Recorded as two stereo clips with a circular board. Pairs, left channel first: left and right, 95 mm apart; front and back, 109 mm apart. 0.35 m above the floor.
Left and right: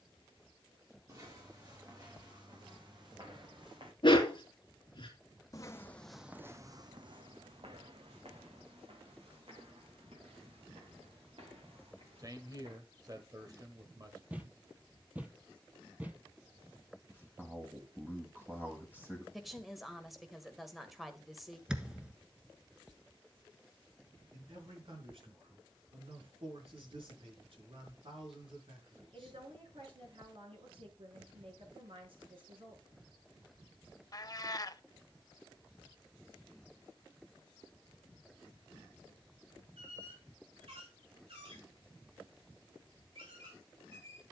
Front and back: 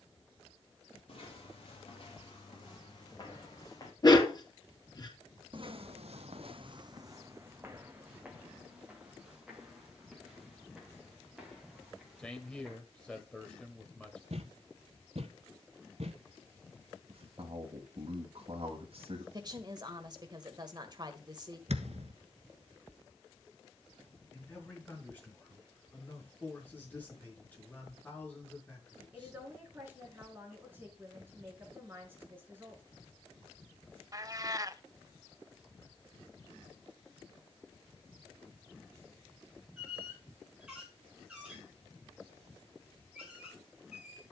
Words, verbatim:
Same here, said person with musket. Foul blue cloud of cigarette. Fiction is honest because it does not try to deceive. In every thunderstorm, enough force is dissipated to run thousands of batteries. It is only a question of how long it will take women to make up their minds to this result.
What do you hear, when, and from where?
1.1 s footsteps: 35° right, 6 m; by 3.9 s 55° right, 4.5 m
4.0 s a dog barking: 55° left, 2 m
5.5 s footsteps: 140° left, 1.2 m; by 12.8 s 90° right, 7.5 m
12.2 s a man speaking: 75° right, 1.9 m
14.3 s a thud: 165° right, 1.0 m
17.1 s a man speaking: 160° right, 2 m
19.3 s a woman speaking: 175° right, 1.4 m
21.7 s a thud: 170° right, 1.3 m
24.3 s a man speaking: 75° right, 6 m
29.1 s a woman speaking: 110° right, 5 m
34.1 s a cat meowing: 130° left, 0.5 m
39.8 s a squeak: 100° right, 3.5 m